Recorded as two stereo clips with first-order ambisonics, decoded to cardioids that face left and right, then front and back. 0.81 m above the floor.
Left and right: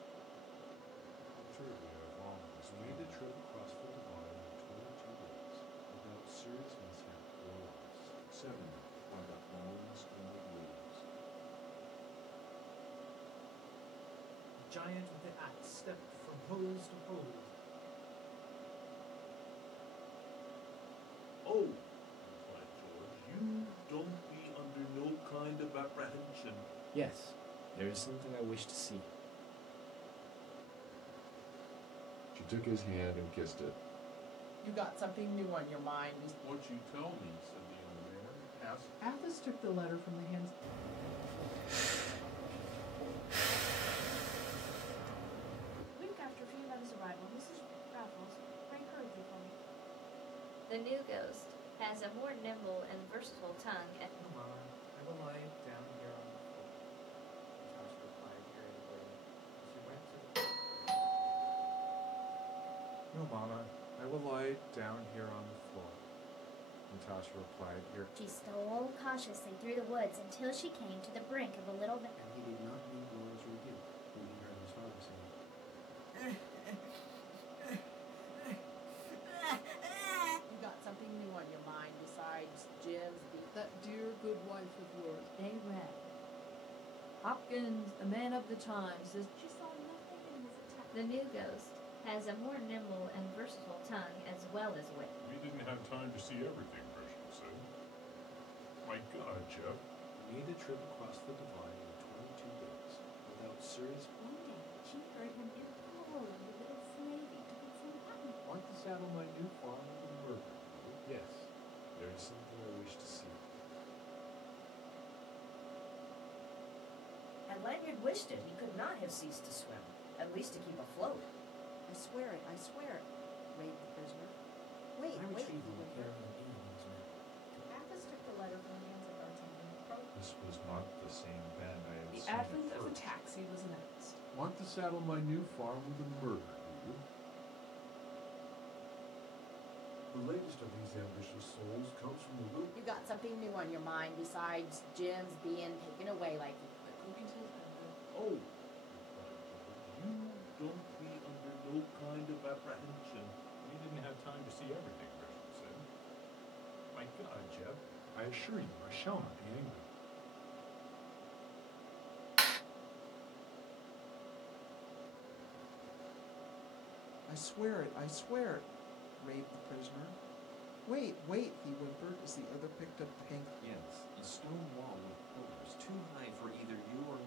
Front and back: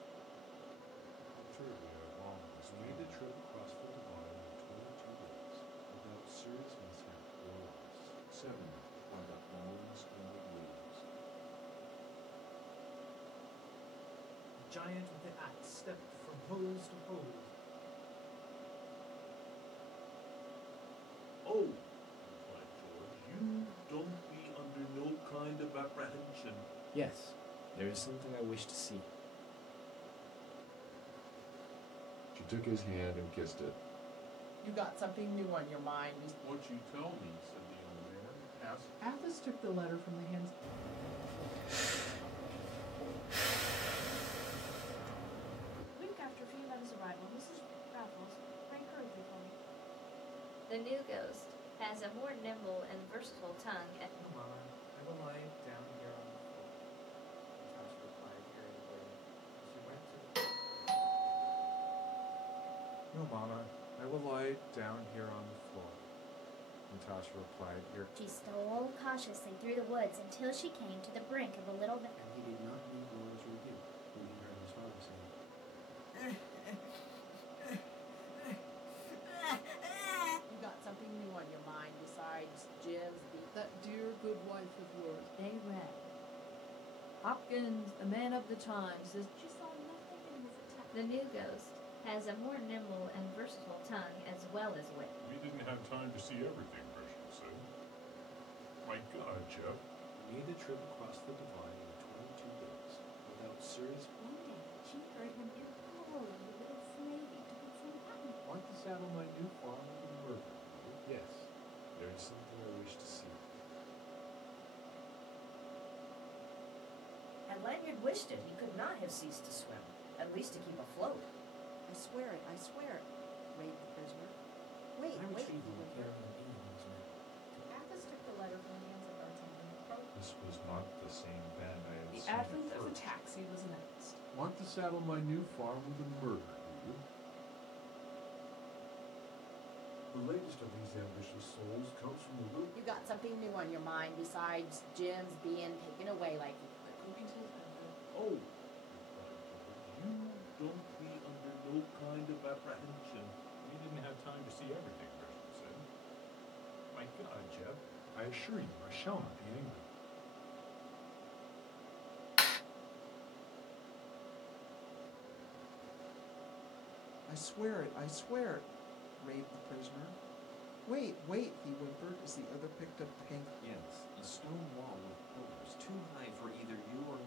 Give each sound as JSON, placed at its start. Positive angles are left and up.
{"t": 1.3, "sound": "a man speaking", "azimuth_deg": 170, "distance_m": 0.8}
{"t": 2.7, "sound": "a man speaking", "azimuth_deg": 180, "distance_m": 0.6}
{"t": 8.3, "sound": "a man speaking", "azimuth_deg": 135, "distance_m": 1.2}
{"t": 14.6, "sound": "a man speaking", "azimuth_deg": -95, "distance_m": 1.2}
{"t": 21.4, "sound": "a man speaking", "azimuth_deg": 80, "distance_m": 1.1}
{"t": 26.9, "sound": "a man speaking", "azimuth_deg": -50, "distance_m": 0.6}
{"t": 32.4, "sound": "a man speaking", "azimuth_deg": -120, "distance_m": 0.6}
{"t": 34.6, "sound": "a woman speaking", "azimuth_deg": -140, "distance_m": 0.9}
{"t": 36.4, "sound": "a man speaking", "azimuth_deg": 85, "distance_m": 1.2}
{"t": 39.0, "sound": "a woman speaking", "azimuth_deg": 120, "distance_m": 0.7}
{"t": 40.6, "sound": "breathing", "azimuth_deg": -105, "distance_m": 1.0}
{"t": 45.9, "sound": "a woman speaking", "azimuth_deg": -40, "distance_m": 2.0}
{"t": 50.7, "sound": "a woman speaking", "azimuth_deg": -90, "distance_m": 1.1}
{"t": 54.2, "sound": "a man speaking", "azimuth_deg": -35, "distance_m": 1.5}
{"t": 60.4, "sound": "a doorbell", "azimuth_deg": -150, "distance_m": 0.9}
{"t": 63.1, "sound": "a man speaking", "azimuth_deg": -25, "distance_m": 0.6}
{"t": 68.2, "sound": "a woman speaking", "azimuth_deg": 175, "distance_m": 0.7}
{"t": 72.2, "sound": "a man speaking", "azimuth_deg": 155, "distance_m": 0.9}
{"t": 76.1, "sound": "crying", "azimuth_deg": -50, "distance_m": 0.5}
{"t": 80.5, "sound": "a woman speaking", "azimuth_deg": -90, "distance_m": 0.7}
{"t": 83.5, "sound": "a woman speaking", "azimuth_deg": 165, "distance_m": 0.6}
{"t": 85.4, "sound": "a woman speaking", "azimuth_deg": -5, "distance_m": 0.8}
{"t": 89.4, "sound": "a woman speaking", "azimuth_deg": -65, "distance_m": 1.2}
{"t": 90.9, "sound": "a woman speaking", "azimuth_deg": 30, "distance_m": 0.7}
{"t": 95.2, "sound": "a man speaking", "azimuth_deg": 145, "distance_m": 1.2}
{"t": 100.2, "sound": "a man speaking", "azimuth_deg": 145, "distance_m": 0.9}
{"t": 104.2, "sound": "a woman speaking", "azimuth_deg": 90, "distance_m": 1.0}
{"t": 108.4, "sound": "a man speaking", "azimuth_deg": 90, "distance_m": 1.5}
{"t": 111.1, "sound": "a man speaking", "azimuth_deg": 180, "distance_m": 0.7}
{"t": 117.5, "sound": "a woman speaking", "azimuth_deg": 150, "distance_m": 1.4}
{"t": 121.9, "sound": "a woman speaking", "azimuth_deg": 150, "distance_m": 0.7}
{"t": 125.1, "sound": "a man speaking", "azimuth_deg": 135, "distance_m": 1.6}
{"t": 127.7, "sound": "a woman speaking", "azimuth_deg": 140, "distance_m": 1.5}
{"t": 130.1, "sound": "a man speaking", "azimuth_deg": -45, "distance_m": 1.8}
{"t": 132.1, "sound": "a woman speaking", "azimuth_deg": 25, "distance_m": 1.2}
{"t": 134.3, "sound": "a man speaking", "azimuth_deg": -165, "distance_m": 0.7}
{"t": 140.1, "sound": "a man speaking", "azimuth_deg": -45, "distance_m": 1.8}
{"t": 142.8, "sound": "a woman speaking", "azimuth_deg": 180, "distance_m": 0.7}
{"t": 146.8, "sound": "a woman speaking", "azimuth_deg": -50, "distance_m": 1.9}
{"t": 148.1, "sound": "a man speaking", "azimuth_deg": 15, "distance_m": 0.7}
{"t": 153.6, "sound": "a man speaking", "azimuth_deg": 20, "distance_m": 0.8}
{"t": 158.2, "sound": "a man speaking", "azimuth_deg": -80, "distance_m": 1.1}
{"t": 162.4, "sound": "a clap", "azimuth_deg": -35, "distance_m": 1.8}
{"t": 167.3, "sound": "a woman speaking", "azimuth_deg": 60, "distance_m": 0.7}
{"t": 173.6, "sound": "a man speaking", "azimuth_deg": -60, "distance_m": 1.1}